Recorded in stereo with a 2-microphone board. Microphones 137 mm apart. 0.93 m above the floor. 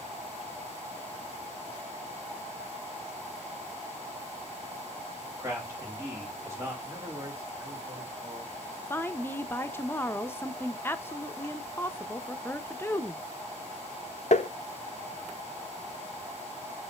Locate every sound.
5.4 s a man speaking: 20° right (ahead or behind), 5 m
6.8 s a man speaking: 20° right (ahead or behind), 2.5 m
8.9 s a woman speaking: 15° left (ahead or behind), 0.7 m
14.3 s tapping: 55° left (ahead or behind), 0.6 m